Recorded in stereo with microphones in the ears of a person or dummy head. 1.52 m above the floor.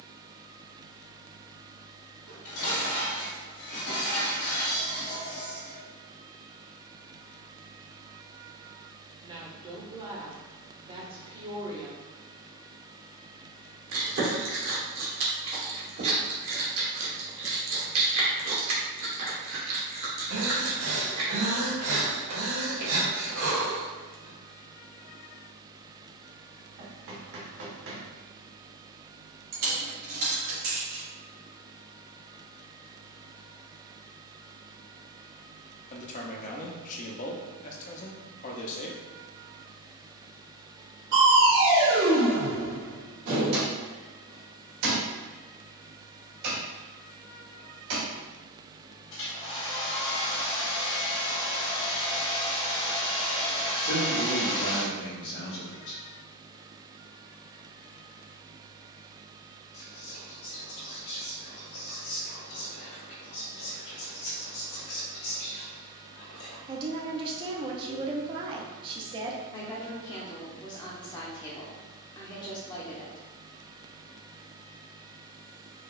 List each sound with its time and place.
2.3 s dishes clattering: 65° left (ahead or behind), 1.7 m
9.2 s a woman speaking: 25° right (ahead or behind), 0.7 m
13.9 s chewing: 65° right (ahead or behind), 1.0 m
20.3 s breathing: 85° right, 1.6 m
26.8 s knocking: 70° right (ahead or behind), 1.1 m
29.5 s a dropped coin: 50° right (ahead or behind), 1.5 m
35.9 s a man speaking: 45° left (ahead or behind), 0.6 m
41.1 s crushing: 60° right (ahead or behind), 1.9 m
43.5 s an alarm clock: 60° right (ahead or behind), 1.3 m
49.1 s a hair dryer: 60° left (ahead or behind), 1.7 m
53.8 s a man speaking: 60° left (ahead or behind), 1.4 m
59.7 s whispering: 75° left (ahead or behind), 1.6 m
66.7 s a woman speaking: 25° right (ahead or behind), 0.7 m
69.5 s a woman speaking: 15° left (ahead or behind), 0.7 m